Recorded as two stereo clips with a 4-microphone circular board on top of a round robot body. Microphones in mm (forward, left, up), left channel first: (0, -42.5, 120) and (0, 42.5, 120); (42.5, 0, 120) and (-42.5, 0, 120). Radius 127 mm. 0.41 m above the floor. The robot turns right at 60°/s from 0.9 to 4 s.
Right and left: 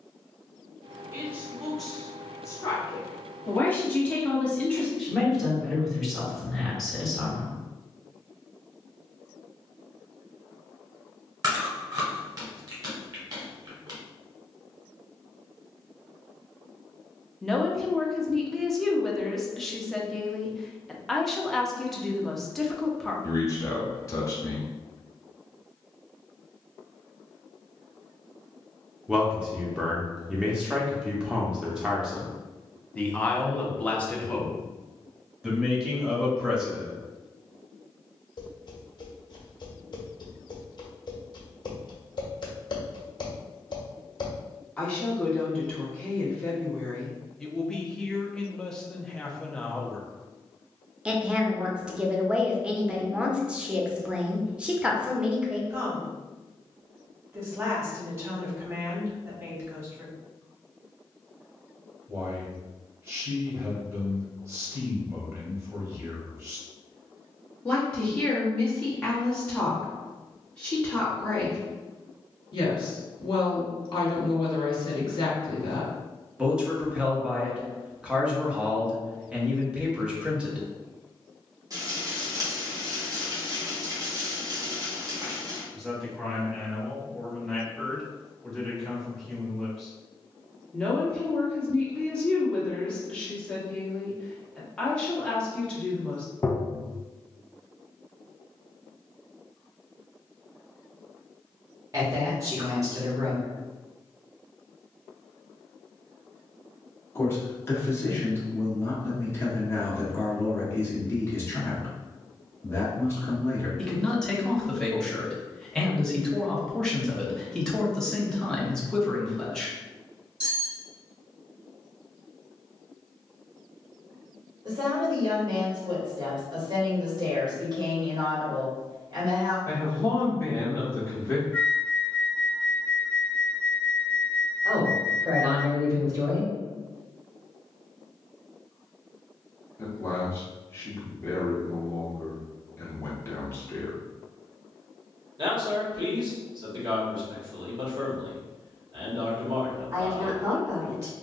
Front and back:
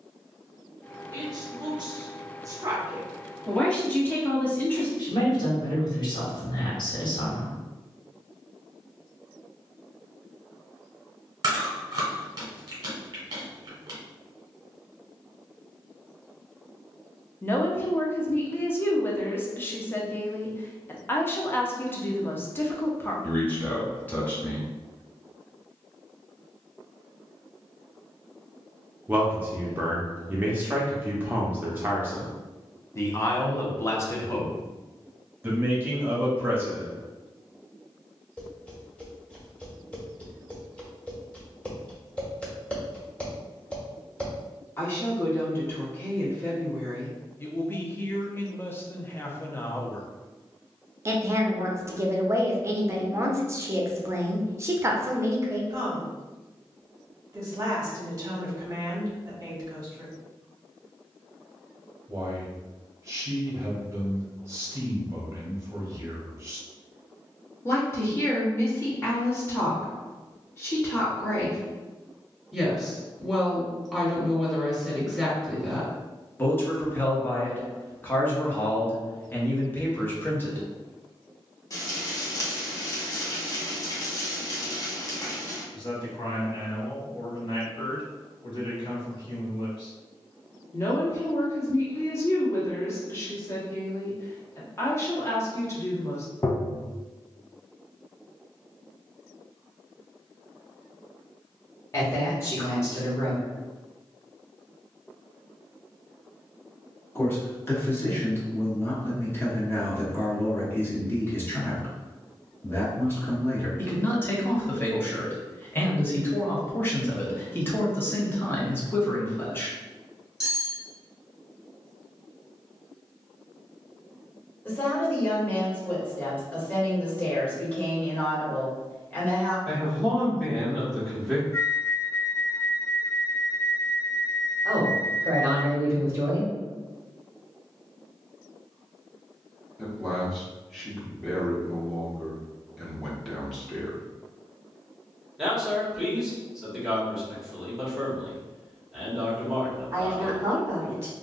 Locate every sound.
1.1 s a woman speaking: 140° left, 1.3 m; by 3.1 s 105° right, 1.3 m
3.5 s a woman speaking: 70° right, 1.3 m; by 4.9 s 40° right, 1.3 m
5.0 s a man speaking: straight ahead, 1.7 m
11.4 s chewing: 135° left, 1.2 m
17.4 s a woman speaking: 5° right, 0.8 m
23.2 s a man speaking: 60° right, 1.6 m
29.1 s a man speaking: 160° left, 0.8 m
33.0 s a man speaking: 25° right, 0.9 m
35.4 s a man speaking: 160° left, 1.3 m
38.4 s tapping: 75° right, 1.3 m
44.8 s a woman speaking: 25° right, 1.5 m
47.4 s a man speaking: 15° right, 0.8 m
51.0 s a woman speaking: 160° left, 0.9 m
55.7 s a woman speaking: 135° left, 1.7 m
62.1 s a man speaking: 135° left, 1.5 m
67.7 s a woman speaking: 25° right, 1.3 m
72.5 s a woman speaking: 95° right, 1.6 m
76.4 s a man speaking: 25° left, 1.1 m
81.7 s frying: 50° left, 1.2 m
85.7 s a man speaking: 5° right, 1.9 m
90.7 s a woman speaking: 20° right, 1.5 m
96.4 s tapping: 40° right, 0.7 m
101.9 s a man speaking: 50° left, 1.4 m
107.2 s a man speaking: 45° right, 1.3 m
113.8 s a man speaking: 15° right, 1.1 m
120.4 s cutlery clinking: 100° left, 2.0 m
124.7 s a woman speaking: 70° left, 1.7 m
129.7 s a man speaking: 75° right, 1.2 m
131.5 s a flute: 25° right, 0.5 m
134.7 s a man speaking: 130° left, 1.4 m
139.8 s a man speaking: 85° right, 0.9 m
145.4 s a man speaking: 100° left, 1.6 m
149.9 s a woman speaking: 130° left, 2.0 m